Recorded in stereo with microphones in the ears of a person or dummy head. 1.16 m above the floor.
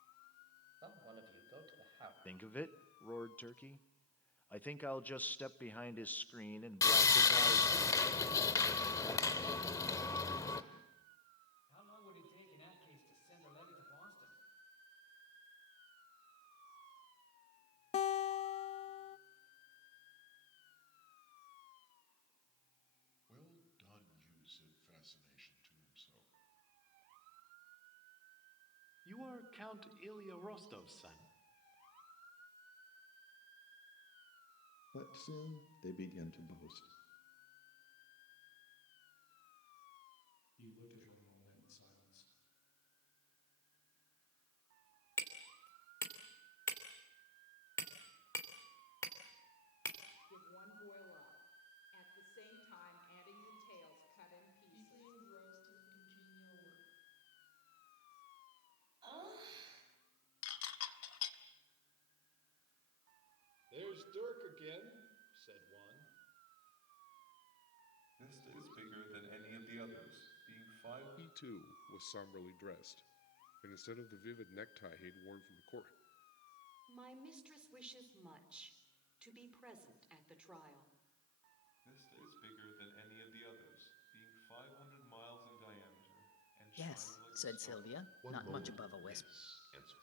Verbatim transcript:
Some one of you go to the house. Think of it? Roared Turkey. I think I'll just step behind his screen and black his eyes. How long would it take in that case to send a letter to Boston? Well done, you, said Fascination to himself. You are Count Ilya Rostov's son. But soon they began to boast. He looked at her a moment in silence. Give one boil up. At the same time, adding the tails cut in pieces. Beans roasted in congenial work. Oh. There's Dirk again, said one. This is bigger than any of the others, being five. He too was somberly dressed, and instead of the vivid necktie he'd worn from the court. My mistress wishes much to be present at the trial. This is bigger than any of the others, being five hundred miles in diameter. And yes, said Sylvia, not much above a whisper. Yes, answered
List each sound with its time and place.
0.8 s a man speaking: 25° right (ahead or behind), 5 m
2.2 s a man speaking: 10° left (ahead or behind), 1.0 m
6.8 s sawing: 15° left (ahead or behind), 1.8 m
11.7 s a man speaking: 35° left (ahead or behind), 6.5 m
17.9 s a guitar: 35° left (ahead or behind), 0.6 m
23.3 s a man speaking: 5° right (ahead or behind), 4.5 m
29.1 s a man speaking: 5° left (ahead or behind), 2.5 m
34.9 s a man speaking: 55° left (ahead or behind), 1.6 m
40.6 s a man speaking: 80° left, 8.5 m
45.2 s hammering: 20° left (ahead or behind), 3 m
50.3 s a woman speaking: 55° left (ahead or behind), 4 m
54.7 s a woman speaking: 55° left (ahead or behind), 7.5 m
59.0 s laughter: 25° right (ahead or behind), 8.5 m
60.4 s dishes clattering: 80° left, 1.8 m
63.7 s a man speaking: 35° right (ahead or behind), 4.5 m
68.2 s a man speaking: 30° right (ahead or behind), 4.5 m
71.2 s a man speaking: 50° left (ahead or behind), 0.9 m
76.9 s a woman speaking: 10° right (ahead or behind), 4.5 m
81.8 s a man speaking: 10° left (ahead or behind), 6 m
86.8 s a man speaking: 70° left (ahead or behind), 0.9 m
88.2 s a man speaking: 10° right (ahead or behind), 5.5 m